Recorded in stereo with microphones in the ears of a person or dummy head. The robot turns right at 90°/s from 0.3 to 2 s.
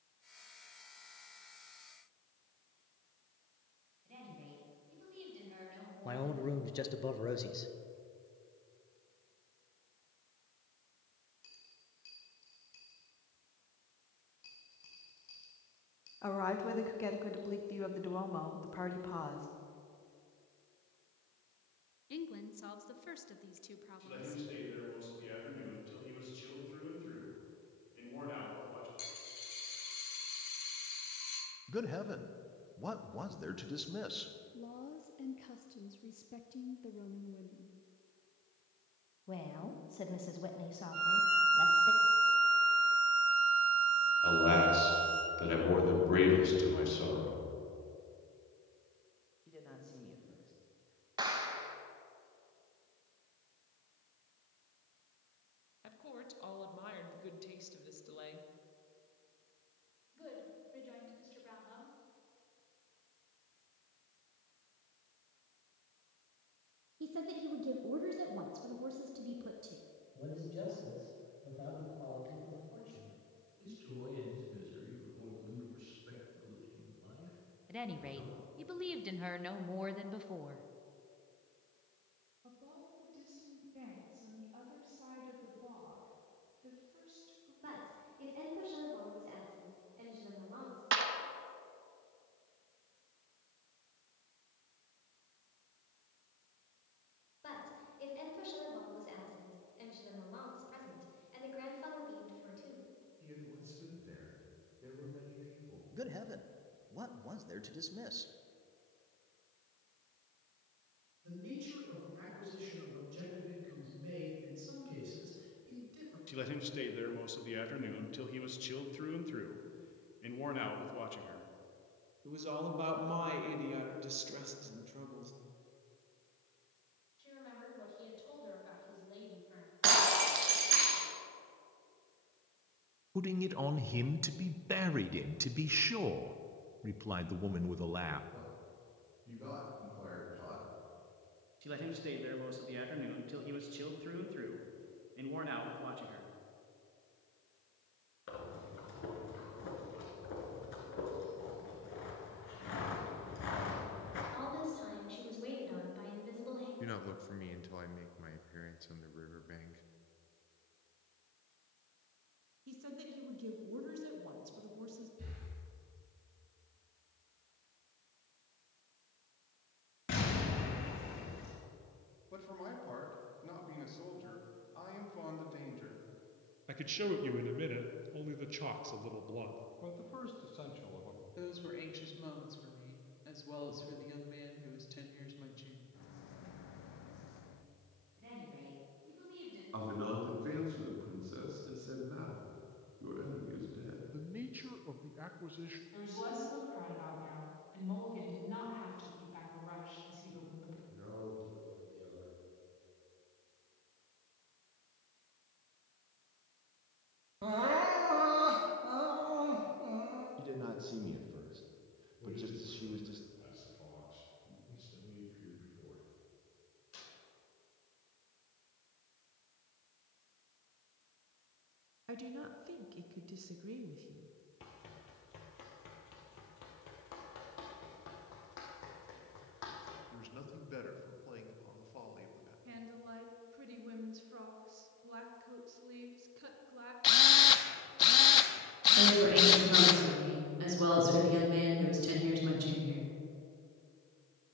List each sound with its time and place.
4.0 s a woman speaking: 40° right (ahead or behind), 5.5 m
6.0 s a man speaking: 25° left (ahead or behind), 0.8 m
11.4 s a dropped coin: 60° left (ahead or behind), 2.5 m
16.2 s a woman speaking: 10° left (ahead or behind), 1.1 m
22.1 s a woman speaking: 55° left (ahead or behind), 1.0 m
24.0 s a man speaking: 70° left (ahead or behind), 5 m
29.0 s a dropped coin: 65° left (ahead or behind), 3.5 m
31.7 s a man speaking: 5° right (ahead or behind), 0.7 m
34.5 s a woman speaking: 35° left (ahead or behind), 0.5 m
39.3 s a woman speaking: 25° left (ahead or behind), 1.2 m
40.9 s a violin: 75° right (ahead or behind), 2 m
44.2 s a man speaking: 70° left (ahead or behind), 4 m
49.5 s a man speaking: centre (ahead or behind), 1.7 m
51.2 s a clap: 20° right (ahead or behind), 0.9 m
55.8 s a woman speaking: 65° left (ahead or behind), 1.6 m
60.1 s a woman speaking: 10° left (ahead or behind), 4.5 m
67.0 s a woman speaking: 75° right (ahead or behind), 0.8 m
70.2 s a man speaking: 40° left (ahead or behind), 5 m
73.6 s a man speaking: 80° right, 5.5 m
77.7 s a woman speaking: 5° right (ahead or behind), 0.8 m
82.4 s a woman speaking: 35° right (ahead or behind), 2.5 m
87.6 s a woman speaking: 50° right (ahead or behind), 3 m
90.9 s a clap: 70° right (ahead or behind), 1.1 m
97.4 s a woman speaking: 50° left (ahead or behind), 5 m
103.2 s a man speaking: 15° right (ahead or behind), 5 m
105.9 s a man speaking: 20° right (ahead or behind), 0.9 m
111.2 s a man speaking: 80° right, 5.5 m
116.3 s a man speaking: 40° left (ahead or behind), 1.4 m
122.2 s a woman speaking: 35° right (ahead or behind), 1.5 m
127.2 s a woman speaking: 30° left (ahead or behind), 6 m
129.8 s breaking glass: 65° right (ahead or behind), 2.5 m
133.2 s a man speaking: 15° right (ahead or behind), 0.5 m
138.3 s a man speaking: 15° right (ahead or behind), 5.5 m
141.6 s a man speaking: 55° right (ahead or behind), 1.2 m
148.3 s breathing: 55° left (ahead or behind), 3 m
154.3 s a woman speaking: 5° left (ahead or behind), 4 m
156.8 s a man speaking: 50° left (ahead or behind), 0.6 m
162.7 s a woman speaking: 85° right, 1.7 m
165.2 s breathing: 40° right (ahead or behind), 4.5 m
170.1 s an explosion: 45° left (ahead or behind), 4.5 m
172.3 s a man speaking: 35° left (ahead or behind), 2.5 m
176.7 s a man speaking: 45° right (ahead or behind), 1.0 m
179.8 s a man speaking: 25° left (ahead or behind), 1.4 m
181.4 s a woman speaking: 20° left (ahead or behind), 2 m
185.9 s a microwave: 75° left (ahead or behind), 0.8 m
188.2 s a woman speaking: 55° right (ahead or behind), 3.5 m
189.7 s a man speaking: 65° right (ahead or behind), 2 m
194.1 s a man speaking: 10° right (ahead or behind), 0.7 m
195.9 s a woman speaking: 35° left (ahead or behind), 4.5 m
200.9 s a man speaking: 75° right (ahead or behind), 3.5 m
207.4 s crying: 25° right (ahead or behind), 1.0 m
210.4 s a man speaking: 25° right (ahead or behind), 1.0 m
212.2 s a man speaking: 35° left (ahead or behind), 3.5 m
216.9 s tearing paper: 70° left (ahead or behind), 3.5 m
222.1 s a woman speaking: 70° right (ahead or behind), 0.7 m
224.6 s running footsteps: 20° left (ahead or behind), 1.8 m; by 230.0 s 70° left (ahead or behind), 3.5 m
230.1 s a man speaking: 70° left (ahead or behind), 1.8 m
232.7 s a woman speaking: 65° right (ahead or behind), 1.5 m
237.0 s a drill: 30° left (ahead or behind), 1.0 m
239.0 s a woman speaking: 75° right (ahead or behind), 3 m